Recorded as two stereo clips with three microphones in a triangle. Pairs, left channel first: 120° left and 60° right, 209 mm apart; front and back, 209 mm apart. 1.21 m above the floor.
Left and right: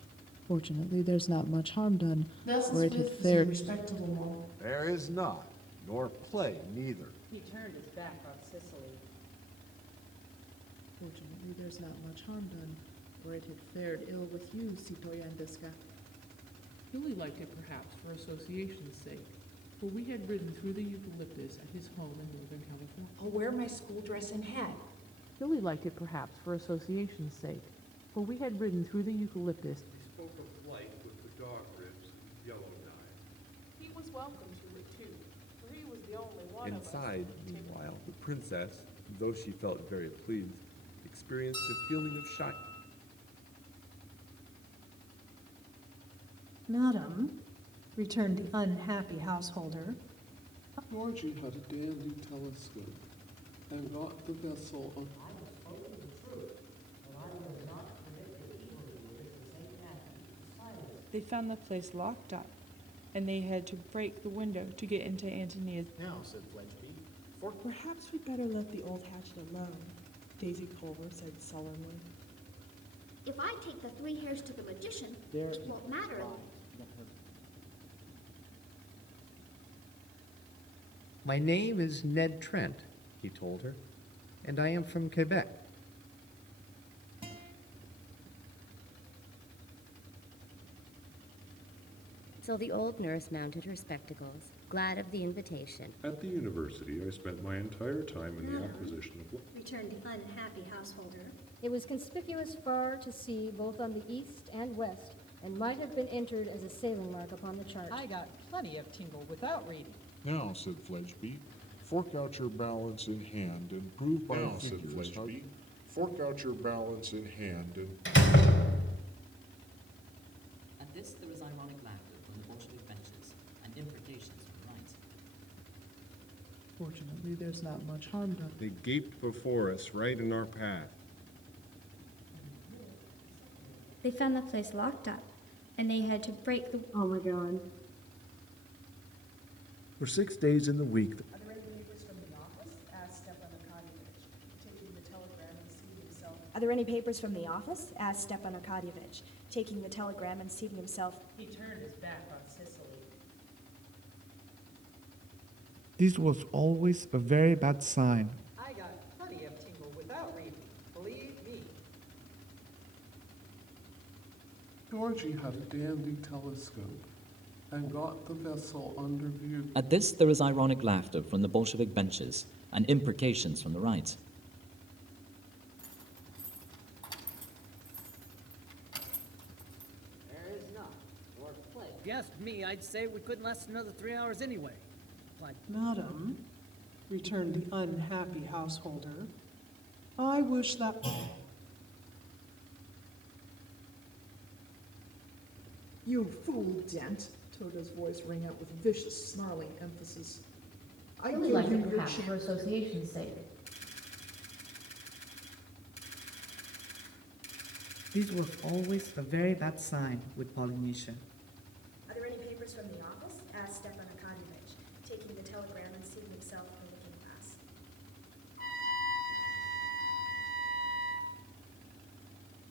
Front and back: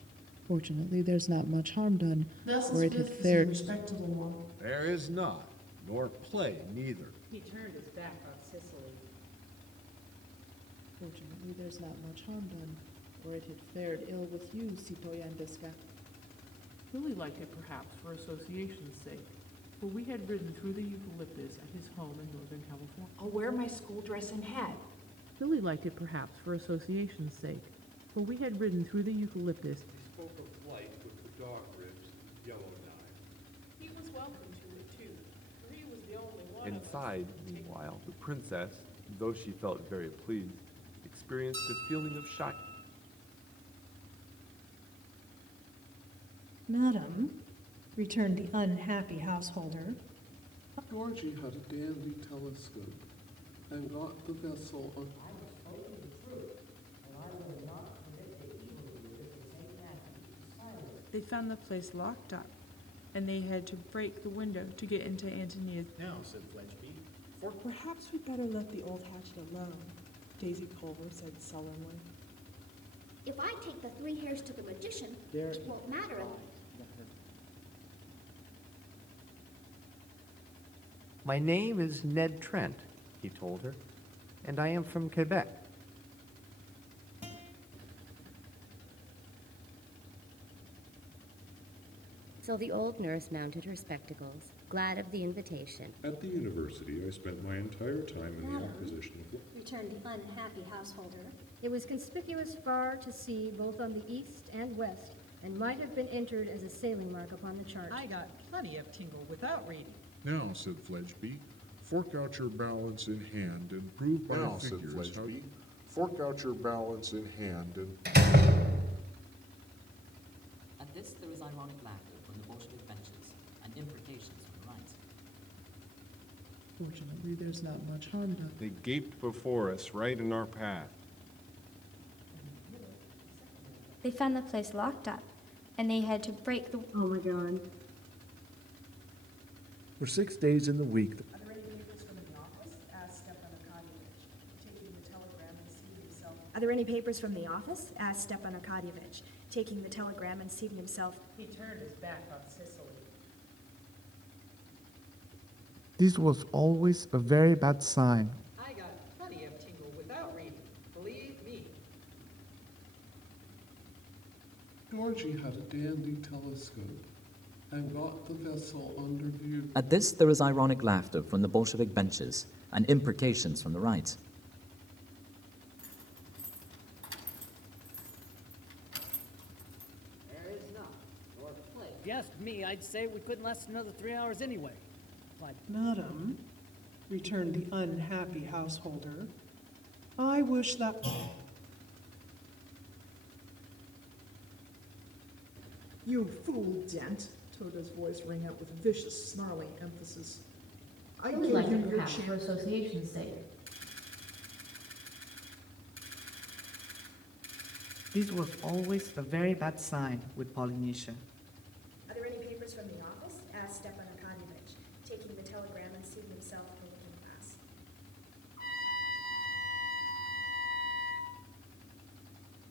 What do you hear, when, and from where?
0.5 s a woman speaking: 170° left, 0.7 m
2.5 s a woman speaking: 165° left, 8 m
4.6 s a man speaking: 165° right, 1.2 m
7.3 s a woman speaking: 170° right, 2.5 m
11.0 s a woman speaking: 130° left, 2.0 m
16.9 s a woman speaking: 80° left, 1.8 m
23.2 s a woman speaking: 85° left, 3.5 m
25.4 s a woman speaking: 170° right, 0.5 m
29.9 s a man speaking: 135° left, 4 m
33.8 s a woman speaking: 50° left, 3 m
36.6 s a man speaking: 100° left, 1.0 m
41.5 s a bell: 170° right, 8 m
46.7 s a woman speaking: 130° right, 1.8 m
50.9 s a woman speaking: 65° left, 3 m
55.1 s a man speaking: 65° left, 7 m
61.1 s a woman speaking: straight ahead, 0.7 m
66.0 s a man speaking: 170° right, 4 m
67.6 s a woman speaking: 60° left, 1.8 m
73.3 s a woman speaking: 135° left, 2.5 m
75.3 s a man speaking: 55° left, 1.6 m
81.2 s a man speaking: 100° left, 1.0 m
87.2 s a guitar: 120° right, 4 m
92.4 s a woman speaking: 150° left, 0.6 m
96.0 s a man speaking: 35° left, 3 m
98.4 s a woman speaking: 110° left, 3.5 m
101.6 s a woman speaking: 175° right, 1.8 m
107.9 s a woman speaking: 175° right, 1.7 m
110.2 s a man speaking: 175° left, 1.0 m
114.3 s a man speaking: 105° right, 1.4 m
118.0 s a door slam: 140° left, 4 m
120.8 s a man speaking: 115° right, 3.5 m
126.8 s a woman speaking: 160° right, 1.7 m
128.6 s a man speaking: 95° left, 0.7 m
132.3 s a man speaking: 105° left, 6 m
134.0 s a woman speaking: 90° left, 1.9 m
136.9 s a woman speaking: 170° right, 1.3 m
140.0 s a man speaking: 145° left, 0.9 m
141.3 s a woman speaking: 165° right, 9 m
146.5 s a woman speaking: straight behind, 1.8 m
151.4 s a woman speaking: 105° left, 6.5 m
156.0 s a man speaking: 105° right, 0.5 m
158.6 s a woman speaking: 135° right, 4.5 m
164.9 s a woman speaking: 45° left, 3 m
169.8 s a man speaking: 110° right, 0.8 m
175.8 s keys jangling: 170° right, 6 m
180.3 s a man speaking: 135° right, 3 m
182.0 s a man speaking: 40° right, 0.7 m
185.7 s a woman speaking: 125° right, 1.9 m
191.0 s a clunk: 175° right, 7 m
196.1 s a woman speaking: 160° left, 1.9 m
201.3 s a woman speaking: 170° right, 5 m
203.7 s a camera shutter: straight behind, 9 m
208.1 s a man speaking: 95° left, 1.6 m
212.1 s a woman speaking: 145° left, 4.5 m
218.6 s a trumpet: 165° left, 7.5 m